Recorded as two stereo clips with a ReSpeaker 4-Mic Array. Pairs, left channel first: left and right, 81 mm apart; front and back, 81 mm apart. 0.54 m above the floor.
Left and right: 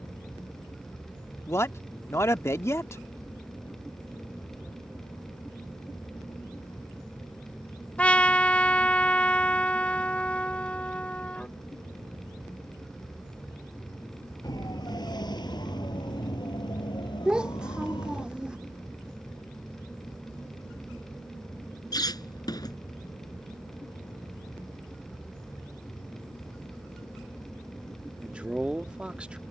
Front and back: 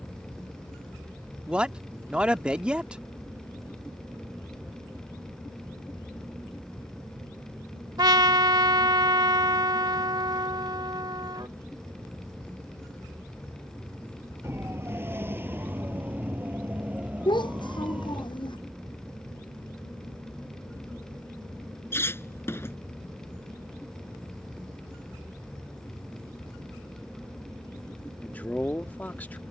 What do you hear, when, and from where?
1.5 s a man speaking: 110° left
8.0 s a trumpet: 165° left
14.4 s a siren: 125° left; by 18.2 s 105° left
17.2 s a child speaking: 10° right
21.9 s a squeak: 60° left
28.2 s a man speaking: 35° right